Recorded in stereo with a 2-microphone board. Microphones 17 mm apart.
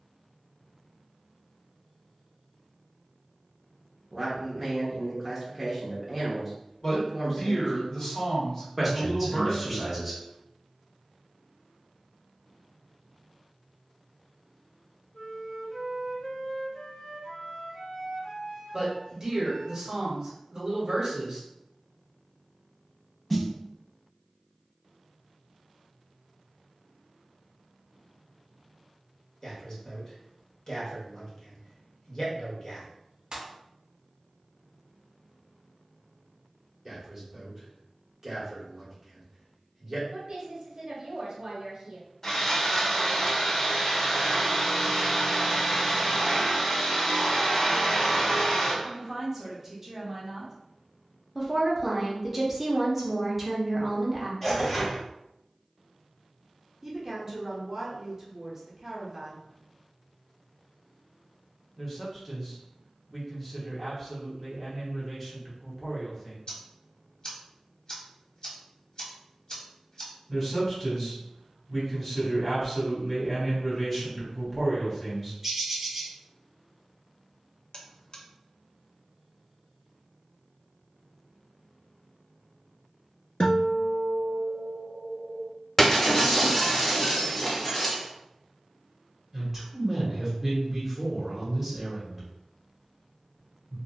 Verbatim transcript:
Latin man in the classification of animals. But What forms do they here, keep? the songs and the little Questions and verses. exercises. But dear, the songs, the little verses. Gaffer's boat. Gaffer Munchkin. Yet no gaffer. Gaffer's boat. Gaffer Munchkin. Yet What business is it of yours why we're here? I'm a fine sort of teacher, am I not? Before replying, the gypsy once more turned her almond apple. He began to run wildly towards the caravan. Their substance we consider absolutely and in relation to corporeal things. Their substance we consider absolutely and in relation to corporeal things. And two men have been before on this errand.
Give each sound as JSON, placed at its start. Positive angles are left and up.
{"t": 4.1, "sound": "a man speaking", "side_deg": 5, "distance_m": 0.7}
{"t": 6.8, "sound": "a man speaking", "side_deg": 35, "distance_m": 1.7}
{"t": 8.8, "sound": "a man speaking", "side_deg": 0, "distance_m": 0.9}
{"t": 15.1, "sound": "a flute", "side_deg": 60, "distance_m": 1.2}
{"t": 18.7, "sound": "a man speaking", "side_deg": -35, "distance_m": 1.2}
{"t": 23.3, "sound": "a snare drum", "side_deg": 0, "distance_m": 0.6}
{"t": 29.4, "sound": "a man speaking", "side_deg": 45, "distance_m": 1.2}
{"t": 33.3, "sound": "a pop", "side_deg": -50, "distance_m": 0.6}
{"t": 36.9, "sound": "a man speaking", "side_deg": -15, "distance_m": 1.4}
{"t": 40.1, "sound": "a woman speaking", "side_deg": -50, "distance_m": 1.2}
{"t": 42.2, "sound": "sawing", "side_deg": 30, "distance_m": 1.2}
{"t": 48.8, "sound": "a woman speaking", "side_deg": -20, "distance_m": 0.8}
{"t": 51.4, "sound": "a woman speaking", "side_deg": 0, "distance_m": 0.8}
{"t": 54.4, "sound": "tearing paper", "side_deg": 15, "distance_m": 1.5}
{"t": 56.8, "sound": "a woman speaking", "side_deg": -25, "distance_m": 0.8}
{"t": 61.8, "sound": "a man speaking", "side_deg": 15, "distance_m": 0.9}
{"t": 66.5, "sound": "ticking", "side_deg": 55, "distance_m": 1.3}
{"t": 70.3, "sound": "a man speaking", "side_deg": 25, "distance_m": 1.8}
{"t": 75.4, "sound": "a bird", "side_deg": -15, "distance_m": 1.0}
{"t": 77.7, "sound": "a buzzer", "side_deg": 50, "distance_m": 0.5}
{"t": 83.4, "sound": "a guitar", "side_deg": 60, "distance_m": 1.2}
{"t": 85.8, "sound": "breaking glass", "side_deg": 15, "distance_m": 1.0}
{"t": 89.3, "sound": "a man speaking", "side_deg": -10, "distance_m": 1.3}